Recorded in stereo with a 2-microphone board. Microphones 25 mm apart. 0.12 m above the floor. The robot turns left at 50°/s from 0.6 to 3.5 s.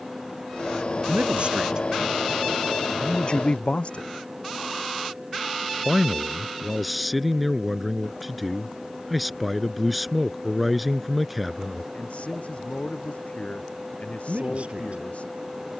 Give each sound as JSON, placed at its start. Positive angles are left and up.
{"t": 1.1, "sound": "a man speaking", "azimuth_deg": -115}
{"t": 5.8, "sound": "a man speaking", "side_deg": 0}
{"t": 11.9, "sound": "a man speaking", "side_deg": 60}
{"t": 14.3, "sound": "a man speaking", "side_deg": -55}